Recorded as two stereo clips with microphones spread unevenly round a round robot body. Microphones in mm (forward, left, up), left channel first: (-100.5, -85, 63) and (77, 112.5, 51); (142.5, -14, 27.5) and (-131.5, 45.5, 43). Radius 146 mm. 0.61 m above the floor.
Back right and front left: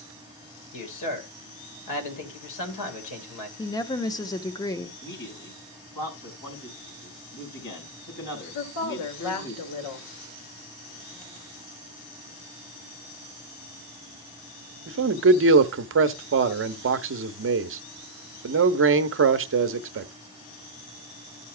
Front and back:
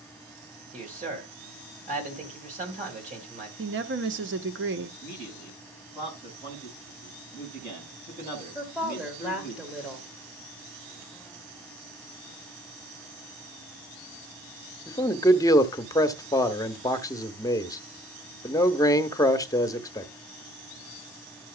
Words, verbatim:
Dear sir, I have been thinking for some time of changing my. He never misses a degree. Immediately, Fox with one of his pieces moved again, took another, Her and made the father third laughed a move. little. We found a good deal of compressed fodder and boxes of maize, but no grain crushed as expected.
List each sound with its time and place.
0.7 s a man speaking: 125° right, 3 m
3.6 s a woman speaking: 155° left, 0.9 m
5.0 s a man speaking: 120° right, 5 m
8.6 s a woman speaking: 105° right, 2.5 m
14.9 s a man speaking: 60° left, 0.9 m